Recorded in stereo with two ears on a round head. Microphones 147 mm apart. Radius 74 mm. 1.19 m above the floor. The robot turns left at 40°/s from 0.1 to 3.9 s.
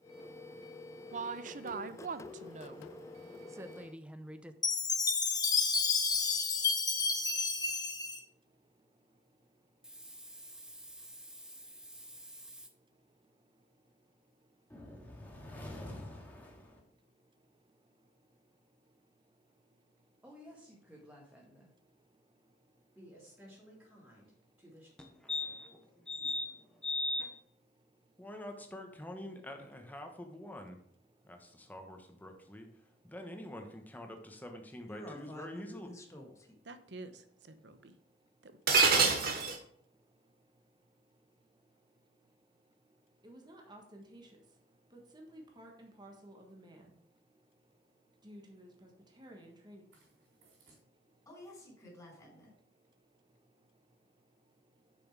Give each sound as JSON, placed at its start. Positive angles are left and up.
{"t": 1.1, "sound": "a woman speaking", "azimuth_deg": -60, "distance_m": 0.6}
{"t": 4.6, "sound": "a chime", "side_deg": 20, "distance_m": 1.0}
{"t": 9.8, "sound": "a hiss", "side_deg": -5, "distance_m": 0.9}
{"t": 14.7, "sound": "a whoosh", "side_deg": 10, "distance_m": 1.5}
{"t": 20.2, "sound": "a woman speaking", "side_deg": -10, "distance_m": 1.3}
{"t": 22.9, "sound": "a woman speaking", "side_deg": -5, "distance_m": 3.5}
{"t": 25.0, "sound": "a fire alarm", "side_deg": 5, "distance_m": 1.1}
{"t": 28.2, "sound": "a man speaking", "side_deg": 10, "distance_m": 1.2}
{"t": 34.9, "sound": "a woman speaking", "side_deg": 15, "distance_m": 1.7}
{"t": 36.6, "sound": "a woman speaking", "side_deg": -70, "distance_m": 0.8}
{"t": 38.7, "sound": "breaking glass", "side_deg": -55, "distance_m": 1.4}
{"t": 43.2, "sound": "a woman speaking", "side_deg": -25, "distance_m": 1.5}
{"t": 49.9, "sound": "footsteps", "side_deg": -75, "distance_m": 4.5}
{"t": 51.2, "sound": "a woman speaking", "side_deg": 15, "distance_m": 4.5}